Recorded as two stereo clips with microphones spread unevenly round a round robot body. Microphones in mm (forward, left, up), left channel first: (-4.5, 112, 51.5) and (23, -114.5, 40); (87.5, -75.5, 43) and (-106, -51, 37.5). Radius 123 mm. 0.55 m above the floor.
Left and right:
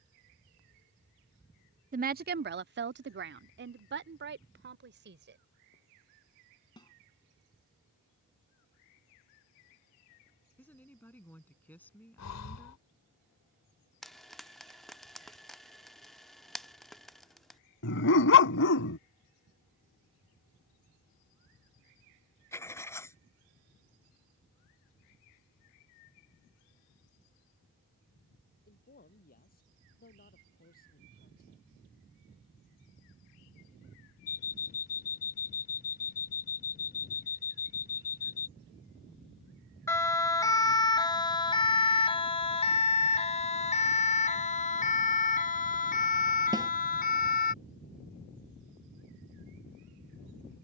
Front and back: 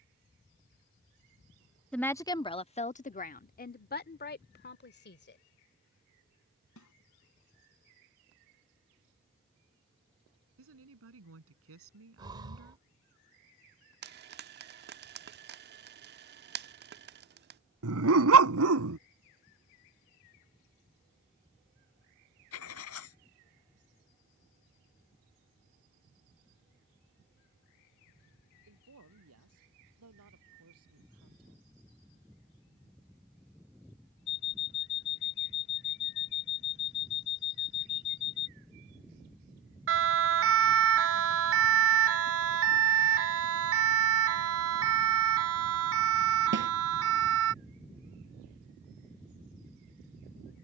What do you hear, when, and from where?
1.9 s a woman speaking: 90° right; by 5.4 s 40° right
6.8 s a snare drum: 25° left
10.6 s a woman speaking: straight behind
12.2 s breathing: 100° left
14.0 s frying: 170° right
17.8 s a dog barking: 140° left
22.5 s writing: 15° left
28.7 s a man speaking: 155° left
34.3 s an alarm clock: 40° left
39.9 s a siren: 175° left; by 47.5 s 155° left
46.5 s a snare drum: 160° right